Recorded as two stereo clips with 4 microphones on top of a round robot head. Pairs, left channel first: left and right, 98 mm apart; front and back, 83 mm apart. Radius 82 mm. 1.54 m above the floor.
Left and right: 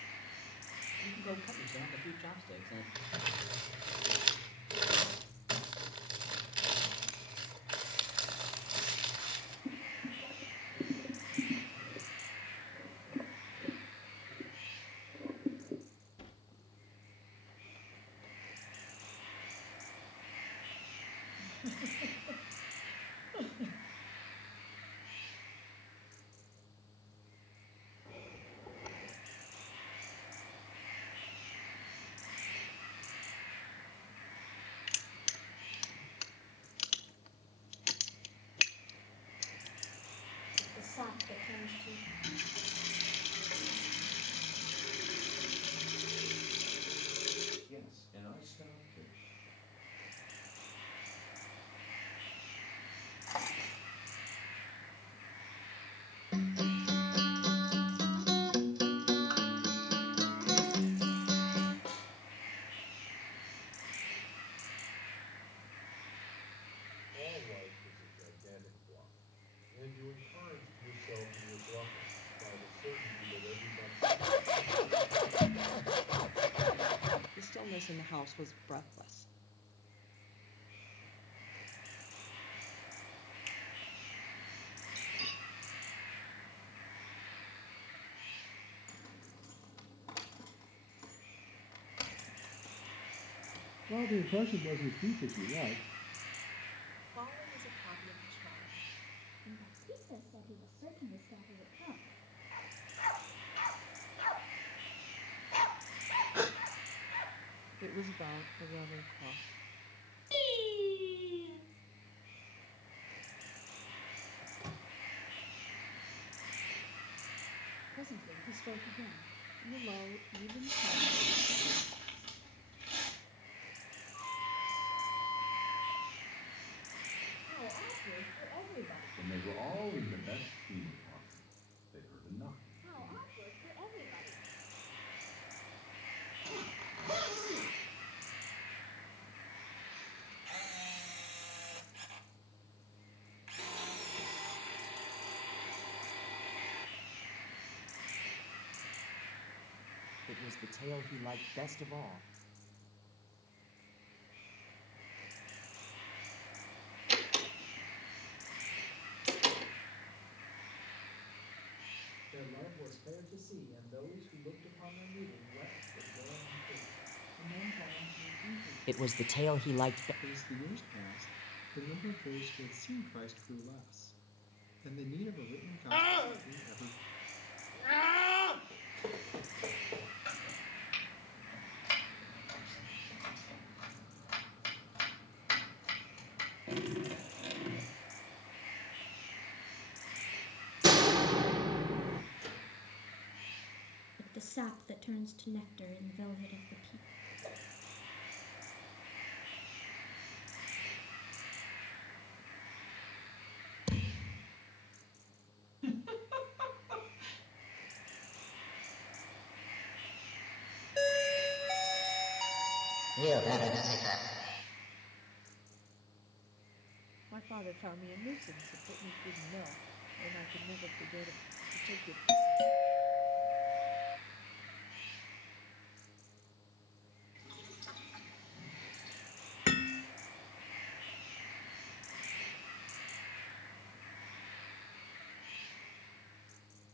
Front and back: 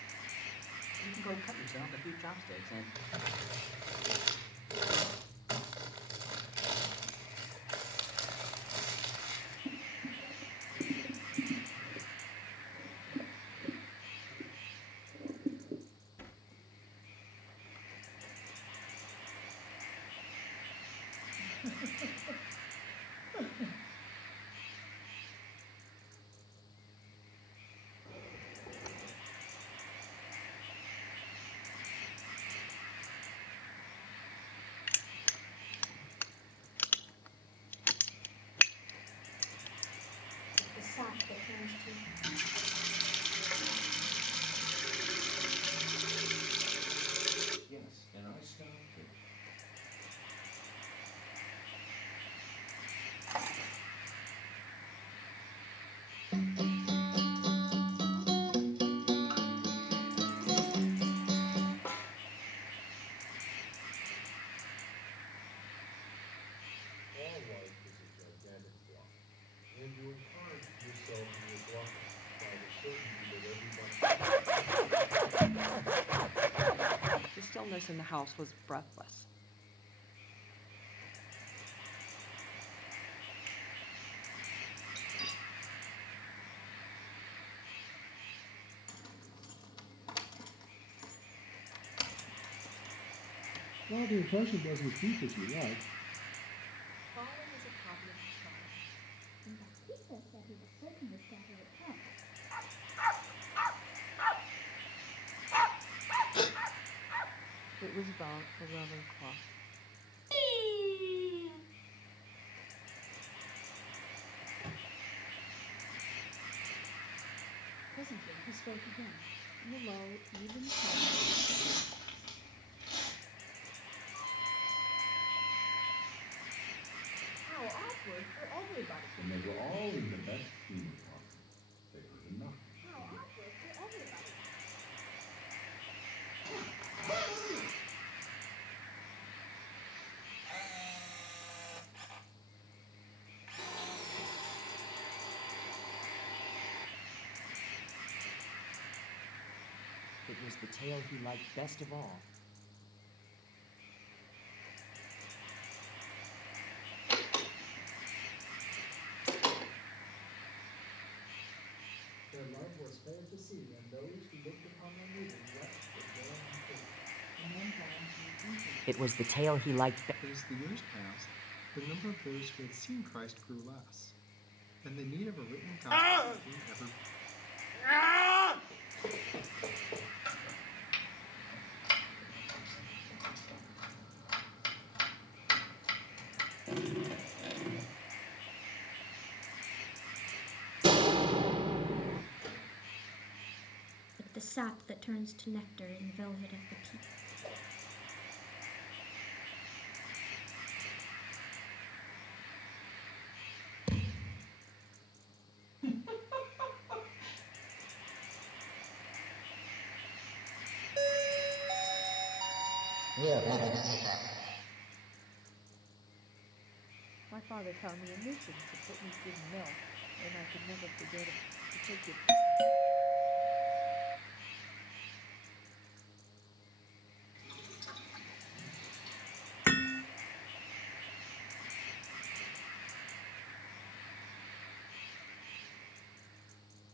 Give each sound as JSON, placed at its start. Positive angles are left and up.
{"t": 1.0, "sound": "a man speaking", "azimuth_deg": 45, "distance_m": 3.0}
{"t": 3.0, "sound": "crumpling", "azimuth_deg": -115, "distance_m": 2.0}
{"t": 9.7, "sound": "boiling", "azimuth_deg": -160, "distance_m": 0.8}
{"t": 16.2, "sound": "a sliding door", "azimuth_deg": 50, "distance_m": 1.2}
{"t": 21.4, "sound": "a giggle", "azimuth_deg": -75, "distance_m": 2.0}
{"t": 28.1, "sound": "a bell", "azimuth_deg": 15, "distance_m": 1.7}
{"t": 34.9, "sound": "crushing", "azimuth_deg": 55, "distance_m": 0.6}
{"t": 40.6, "sound": "a woman speaking", "azimuth_deg": 5, "distance_m": 8.5}
{"t": 42.1, "sound": "a running tap", "azimuth_deg": 80, "distance_m": 1.4}
{"t": 47.7, "sound": "a man speaking", "azimuth_deg": 0, "distance_m": 7.0}
{"t": 53.3, "sound": "a drawer", "azimuth_deg": 125, "distance_m": 1.1}
{"t": 56.3, "sound": "a guitar", "azimuth_deg": -135, "distance_m": 1.3}
{"t": 61.9, "sound": "a snare drum", "azimuth_deg": 60, "distance_m": 1.6}
{"t": 67.1, "sound": "a man speaking", "azimuth_deg": -25, "distance_m": 8.0}
{"t": 74.0, "sound": "scissors", "azimuth_deg": 115, "distance_m": 0.7}
{"t": 77.4, "sound": "a woman speaking", "azimuth_deg": 70, "distance_m": 1.0}
{"t": 83.5, "sound": "a finger snap", "azimuth_deg": -70, "distance_m": 2.5}
{"t": 85.0, "sound": "cutlery clinking", "azimuth_deg": -65, "distance_m": 1.2}
{"t": 88.9, "sound": "keys jangling", "azimuth_deg": 20, "distance_m": 1.9}
{"t": 93.9, "sound": "a man speaking", "azimuth_deg": -10, "distance_m": 1.1}
{"t": 97.2, "sound": "a woman speaking", "azimuth_deg": -115, "distance_m": 2.5}
{"t": 99.5, "sound": "a woman speaking", "azimuth_deg": -65, "distance_m": 2.5}
{"t": 102.5, "sound": "a dog barking", "azimuth_deg": 55, "distance_m": 2.0}
{"t": 106.3, "sound": "a gasp", "azimuth_deg": -15, "distance_m": 0.6}
{"t": 107.8, "sound": "a woman speaking", "azimuth_deg": -80, "distance_m": 0.8}
{"t": 110.3, "sound": "singing", "azimuth_deg": 60, "distance_m": 5.0}
{"t": 114.4, "sound": "a microwave", "azimuth_deg": -140, "distance_m": 0.7}
{"t": 117.9, "sound": "a woman speaking", "azimuth_deg": -40, "distance_m": 2.0}
{"t": 120.3, "sound": "tearing paper", "azimuth_deg": -50, "distance_m": 3.5}
{"t": 124.1, "sound": "a trumpet", "azimuth_deg": 20, "distance_m": 0.9}
{"t": 127.5, "sound": "a woman speaking", "azimuth_deg": 60, "distance_m": 2.5}
{"t": 129.2, "sound": "a man speaking", "azimuth_deg": -10, "distance_m": 3.0}
{"t": 132.8, "sound": "a woman speaking", "azimuth_deg": -95, "distance_m": 4.0}
{"t": 136.4, "sound": "a zipper", "azimuth_deg": -95, "distance_m": 2.5}
{"t": 140.4, "sound": "a camera shutter", "azimuth_deg": -90, "distance_m": 2.5}
{"t": 143.6, "sound": "a blender", "azimuth_deg": -55, "distance_m": 1.8}
{"t": 150.3, "sound": "a man speaking", "azimuth_deg": -30, "distance_m": 1.3}
{"t": 157.1, "sound": "a door slam", "azimuth_deg": -75, "distance_m": 1.8}
{"t": 162.3, "sound": "a man speaking", "azimuth_deg": -55, "distance_m": 5.5}
{"t": 167.4, "sound": "a woman speaking", "azimuth_deg": -35, "distance_m": 3.0}
{"t": 168.9, "sound": "a man speaking", "azimuth_deg": 110, "distance_m": 0.6}
{"t": 170.2, "sound": "a man speaking", "azimuth_deg": 75, "distance_m": 2.0}
{"t": 175.9, "sound": "a scream", "azimuth_deg": 50, "distance_m": 2.5}
{"t": 178.7, "sound": "running footsteps", "azimuth_deg": -55, "distance_m": 5.0}
{"t": 180.2, "sound": "chopping", "azimuth_deg": 20, "distance_m": 7.0}
{"t": 186.7, "sound": "dripping", "azimuth_deg": -95, "distance_m": 3.0}
{"t": 190.8, "sound": "a door slam", "azimuth_deg": -130, "distance_m": 1.0}
{"t": 192.4, "sound": "a microwave", "azimuth_deg": -70, "distance_m": 4.5}
{"t": 194.2, "sound": "a woman speaking", "azimuth_deg": 75, "distance_m": 2.5}
{"t": 197.4, "sound": "a whoosh", "azimuth_deg": -35, "distance_m": 7.5}
{"t": 203.9, "sound": "a thud", "azimuth_deg": -105, "distance_m": 4.5}
{"t": 205.8, "sound": "a giggle", "azimuth_deg": -65, "distance_m": 6.0}
{"t": 211.0, "sound": "a doorbell", "azimuth_deg": 180, "distance_m": 0.7}
{"t": 217.3, "sound": "a woman speaking", "azimuth_deg": -100, "distance_m": 0.9}
{"t": 222.3, "sound": "a doorbell", "azimuth_deg": 105, "distance_m": 1.0}
{"t": 227.3, "sound": "boiling", "azimuth_deg": -15, "distance_m": 8.0}
{"t": 229.7, "sound": "hammering", "azimuth_deg": 60, "distance_m": 1.3}